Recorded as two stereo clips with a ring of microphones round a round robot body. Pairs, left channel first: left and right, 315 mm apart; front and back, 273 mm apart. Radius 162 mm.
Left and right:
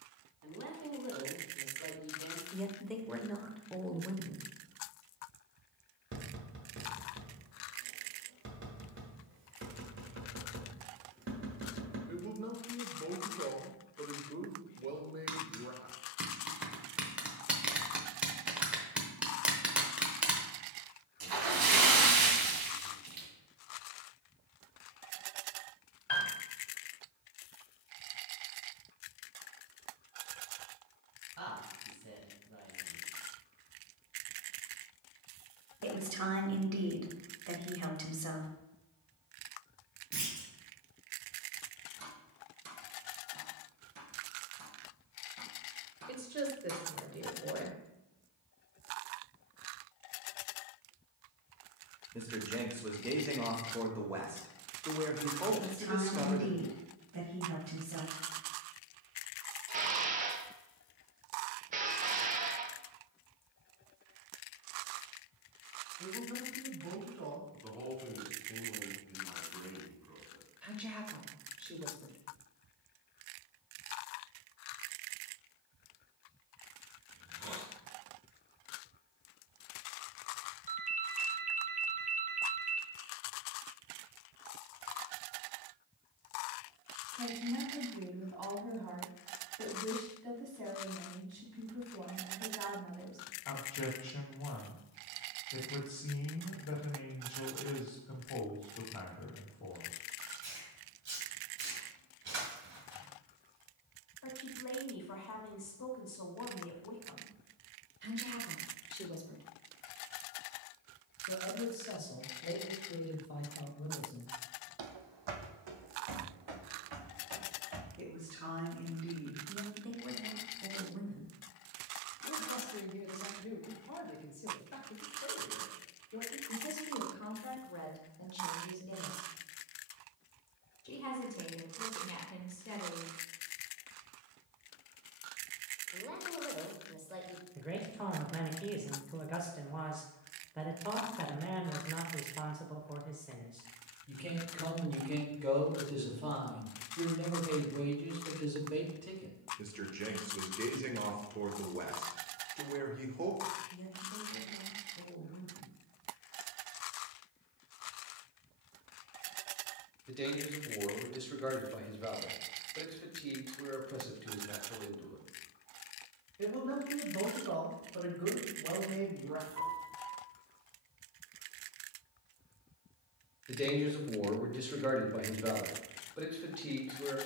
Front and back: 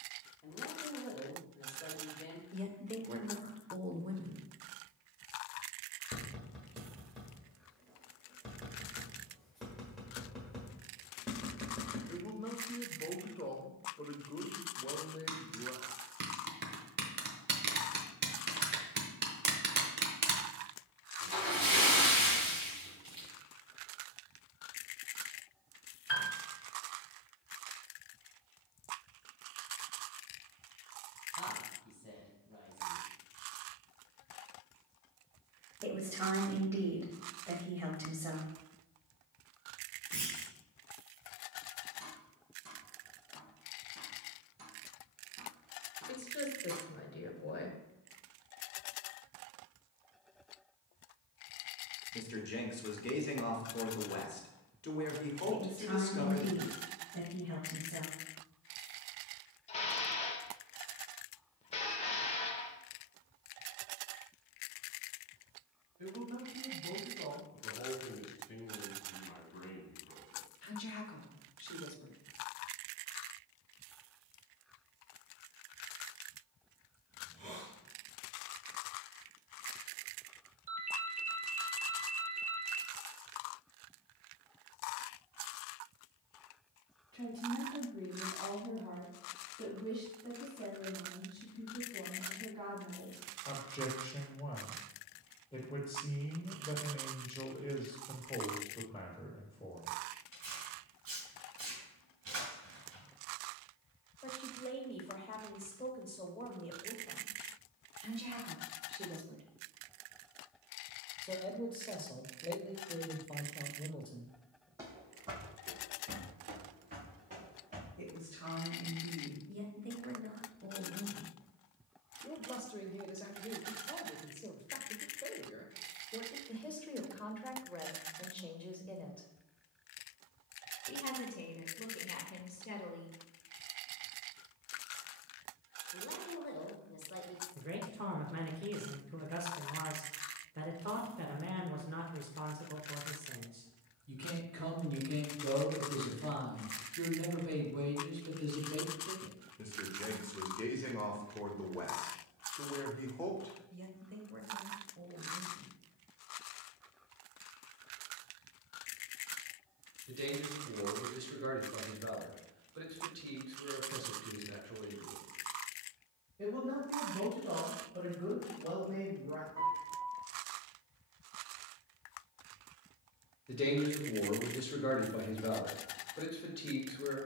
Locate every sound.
0.4 s a woman speaking: 75° right, 1.3 m
2.5 s a woman speaking: straight behind, 0.9 m
6.1 s tapping: 90° right, 1.4 m
12.1 s a man speaking: 55° right, 1.0 m
15.3 s tapping: 175° right, 0.9 m
21.2 s a splash: 105° right, 2 m
26.1 s a piano: 25° left, 2 m
31.4 s a woman speaking: 80° right, 2 m
35.8 s a woman speaking: 100° right, 1.4 m
40.1 s a clunk: 140° right, 2 m
42.0 s tapping: 125° right, 1.7 m
46.1 s a woman speaking: 40° right, 1.4 m
52.1 s a man speaking: 10° right, 1.2 m
55.5 s a woman speaking: 125° right, 2 m
59.7 s dishes clattering: 45° right, 0.6 m
66.0 s a man speaking: 115° right, 2.5 m
67.5 s a man speaking: 10° right, 1.8 m
70.6 s a woman speaking: 5° right, 1.1 m
77.1 s a hiss: 115° right, 2.5 m
80.7 s a ringtone: 140° right, 0.6 m
87.1 s a woman speaking: 105° right, 2.5 m
93.5 s a man speaking: 70° left, 1.9 m
100.3 s tearing paper: 140° right, 2.5 m
104.2 s a woman speaking: 70° left, 1.9 m
108.0 s a woman speaking: 120° right, 1.2 m
111.2 s a man speaking: 65° left, 1.9 m
114.8 s running footsteps: 100° right, 0.8 m; by 117.9 s 110° right, 2.5 m
118.0 s a woman speaking: 130° right, 3.5 m
119.5 s a woman speaking: 135° right, 1.9 m
122.2 s a man speaking: 80° left, 1.2 m
126.5 s a woman speaking: 85° left, 1.5 m
130.8 s a woman speaking: 45° left, 1.4 m
135.9 s a woman speaking: 5° right, 1.6 m
137.6 s a man speaking: 175° right, 0.9 m
144.1 s a man speaking: 155° right, 2.5 m
149.6 s a man speaking: 70° right, 1.0 m
153.7 s a woman speaking: 135° left, 1.6 m
160.1 s a man speaking: straight behind, 1.6 m
166.4 s a man speaking: 115° right, 1.7 m
169.6 s a piano: 100° right, 3 m
173.5 s a man speaking: 10° right, 1.3 m